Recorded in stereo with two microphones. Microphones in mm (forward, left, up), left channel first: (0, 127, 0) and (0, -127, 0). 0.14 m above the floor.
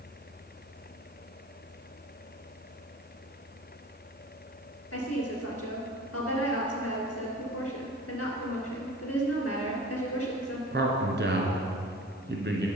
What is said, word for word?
"I see," said Sancho; "I'll bet I ought to meddle instead of proportion, and not promotion; but it is no matter, as your worship is of..." "Hark, madam," he began.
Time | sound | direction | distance
4.9 | a woman speaking | 55° left (ahead or behind) | 1.8 m
10.7 | a man speaking | 40° right (ahead or behind) | 1.4 m